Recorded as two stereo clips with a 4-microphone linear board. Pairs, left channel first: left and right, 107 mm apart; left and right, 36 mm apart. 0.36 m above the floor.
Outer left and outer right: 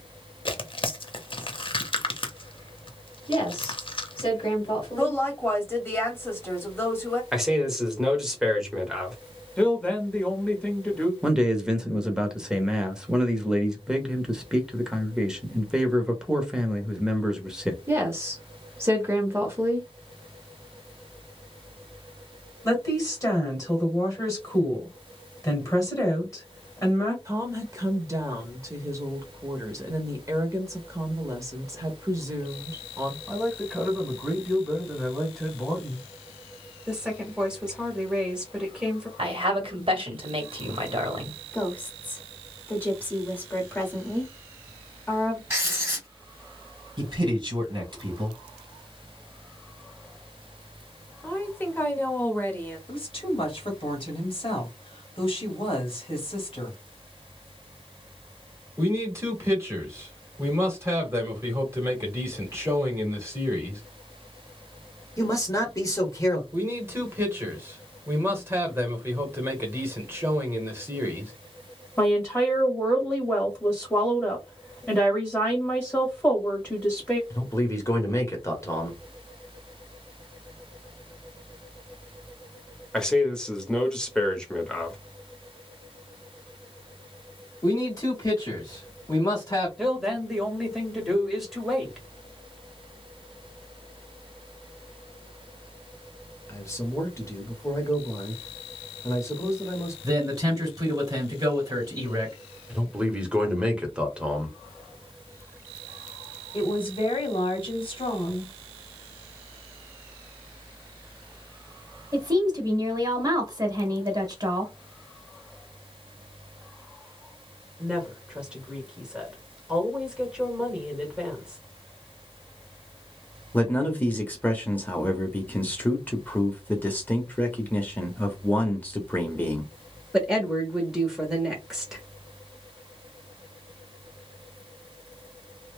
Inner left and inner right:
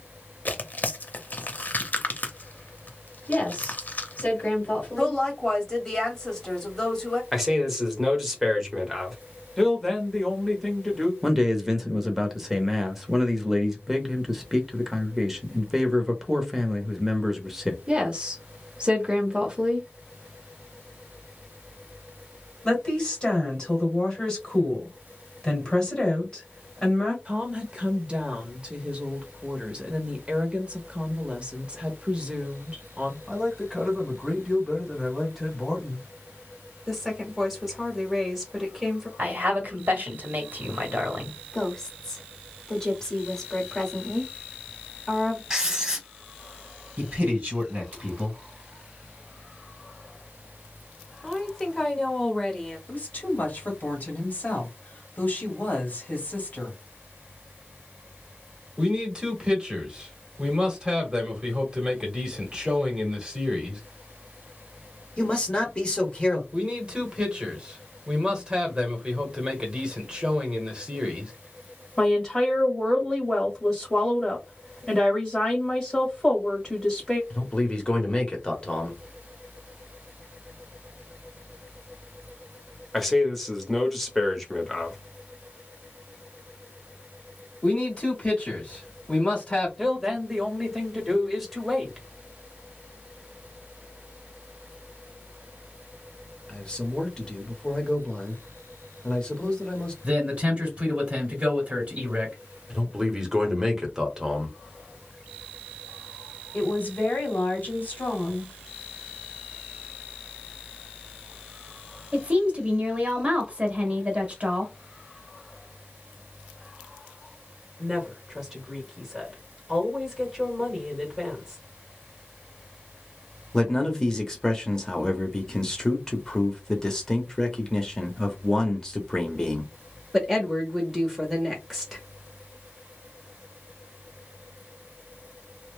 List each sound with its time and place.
0.5 s tearing paper: 50° left (ahead or behind), 0.6 m
3.3 s a woman speaking: 45° left (ahead or behind), 1.9 m
5.0 s a woman speaking: 20° left (ahead or behind), 1.5 m
7.3 s a man speaking: 5° right (ahead or behind), 1.1 m
9.6 s a man speaking: 10° left (ahead or behind), 0.9 m
11.2 s a man speaking: 5° right (ahead or behind), 0.8 m
17.9 s a woman speaking: 25° right (ahead or behind), 0.8 m
22.6 s a woman speaking: 25° left (ahead or behind), 2.0 m
27.2 s a woman speaking: 30° right (ahead or behind), 0.9 m
33.3 s a man speaking: centre (ahead or behind), 1.6 m
36.9 s a woman speaking: 5° right (ahead or behind), 1.1 m
39.2 s a woman speaking: 55° right (ahead or behind), 1.3 m
41.5 s a woman speaking: 15° left (ahead or behind), 1.3 m
45.5 s writing: 20° right (ahead or behind), 1.2 m
47.0 s a man speaking: 45° right (ahead or behind), 1.9 m
51.2 s a woman speaking: 15° left (ahead or behind), 0.9 m
52.9 s a woman speaking: 50° left (ahead or behind), 1.6 m
58.8 s a man speaking: 25° right (ahead or behind), 1.4 m
65.2 s a man speaking: 25° left (ahead or behind), 1.2 m
66.5 s a man speaking: 20° right (ahead or behind), 1.1 m
72.0 s a woman speaking: 15° left (ahead or behind), 1.4 m
77.3 s a man speaking: 25° left (ahead or behind), 1.1 m
82.9 s a man speaking: 5° left (ahead or behind), 0.8 m
87.6 s a man speaking: 30° left (ahead or behind), 1.7 m
89.8 s a man speaking: 5° right (ahead or behind), 1.3 m
96.5 s a man speaking: 25° left (ahead or behind), 1.0 m
100.0 s a man speaking: 35° right (ahead or behind), 1.8 m
102.7 s a man speaking: 10° right (ahead or behind), 1.0 m
106.5 s a woman speaking: 45° left (ahead or behind), 1.9 m
112.1 s a woman speaking: 35° right (ahead or behind), 1.2 m
117.8 s a woman speaking: 10° right (ahead or behind), 1.4 m
123.5 s a man speaking: 15° left (ahead or behind), 0.8 m
130.1 s a woman speaking: 5° right (ahead or behind), 0.9 m